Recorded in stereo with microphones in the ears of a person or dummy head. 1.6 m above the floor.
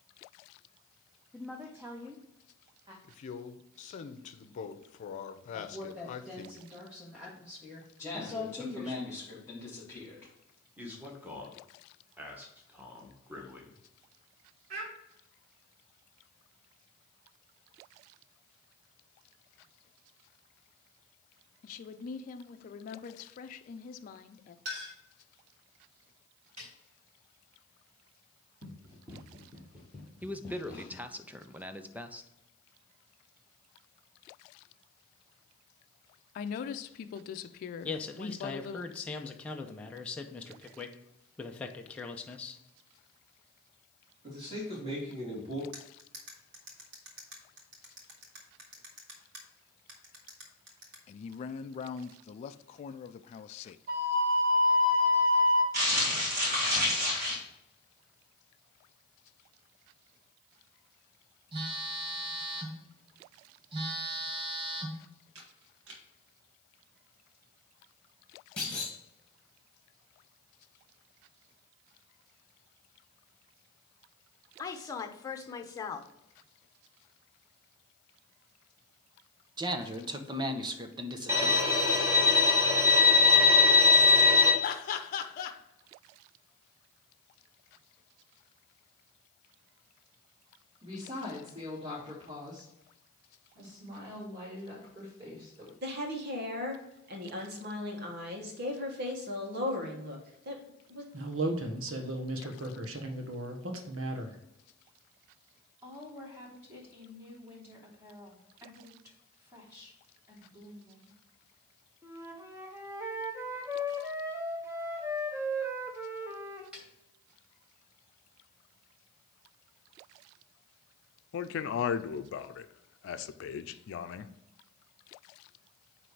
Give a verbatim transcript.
Did Mother tell you? If you'll send to the boat for our basket, I think... dense and darksome atmosphere. Jasmine took the manuscript and disappeared. Is what gone? Asked Tom grimly. And she would meet him with a remembrance fresh in his mind and... He was bitterly taciturn when at his best. I noticed people disappear. Yes, at least I have heard Sam's account of the matter, said Mister Pickwick, with affected carelessness. For the sake of making an important... And he ran round the left corner of the palisade. I saw it first myself. Janitor took the manuscript and disappeared. Besides, the old doctor paused. A smile lighted up her face. The heavy hair and the unsmiling eyes gave her face a lowering look. That was... Now, Lowton, said little Mister Brooker, shutting the door. What's the matter? All were habited in new winter apparel and looked fresh and blooming. What can I do about it? Asked the page, yawning.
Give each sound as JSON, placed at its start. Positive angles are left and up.
{"t": 1.3, "sound": "a woman speaking", "side_deg": -5, "distance_m": 0.7}
{"t": 3.0, "sound": "a man speaking", "side_deg": 45, "distance_m": 0.8}
{"t": 5.5, "sound": "a woman speaking", "side_deg": -10, "distance_m": 1.7}
{"t": 8.0, "sound": "a man speaking", "side_deg": 20, "distance_m": 3.0}
{"t": 10.8, "sound": "a man speaking", "side_deg": -10, "distance_m": 1.7}
{"t": 14.7, "sound": "a child speaking", "side_deg": -65, "distance_m": 1.7}
{"t": 21.6, "sound": "a woman speaking", "side_deg": 50, "distance_m": 0.7}
{"t": 24.6, "sound": "a clink", "side_deg": -55, "distance_m": 2.0}
{"t": 26.6, "sound": "a snare drum", "side_deg": -40, "distance_m": 4.5}
{"t": 28.6, "sound": "running footsteps", "side_deg": -20, "distance_m": 2.0}
{"t": 30.2, "sound": "a man speaking", "side_deg": -10, "distance_m": 0.6}
{"t": 36.4, "sound": "a woman speaking", "side_deg": 50, "distance_m": 0.6}
{"t": 37.9, "sound": "a man speaking", "side_deg": 10, "distance_m": 0.8}
{"t": 44.2, "sound": "a man speaking", "side_deg": -35, "distance_m": 3.5}
{"t": 45.7, "sound": "cutlery clinking", "side_deg": -70, "distance_m": 2.0}
{"t": 51.1, "sound": "a man speaking", "side_deg": 40, "distance_m": 0.5}
{"t": 53.9, "sound": "a flute", "side_deg": -50, "distance_m": 1.5}
{"t": 55.7, "sound": "crumpling", "side_deg": -60, "distance_m": 2.5}
{"t": 61.5, "sound": "a phone buzzing", "side_deg": -35, "distance_m": 1.7}
{"t": 65.3, "sound": "a camera shutter", "side_deg": -80, "distance_m": 1.6}
{"t": 68.6, "sound": "a clunk", "side_deg": 5, "distance_m": 1.7}
{"t": 74.6, "sound": "a woman speaking", "side_deg": 20, "distance_m": 0.9}
{"t": 79.6, "sound": "a man speaking", "side_deg": -25, "distance_m": 1.0}
{"t": 81.3, "sound": "a violin", "side_deg": -20, "distance_m": 1.8}
{"t": 84.6, "sound": "laughter", "side_deg": 55, "distance_m": 0.9}
{"t": 90.8, "sound": "a woman speaking", "side_deg": -40, "distance_m": 3.5}
{"t": 93.5, "sound": "a woman speaking", "side_deg": -25, "distance_m": 4.0}
{"t": 95.8, "sound": "a woman speaking", "side_deg": -60, "distance_m": 1.8}
{"t": 101.1, "sound": "a man speaking", "side_deg": -85, "distance_m": 1.3}
{"t": 105.8, "sound": "a woman speaking", "side_deg": -15, "distance_m": 3.0}
{"t": 112.0, "sound": "a flute", "side_deg": -15, "distance_m": 1.0}
{"t": 116.7, "sound": "a snare drum", "side_deg": -5, "distance_m": 2.5}
{"t": 121.3, "sound": "a man speaking", "side_deg": 70, "distance_m": 0.6}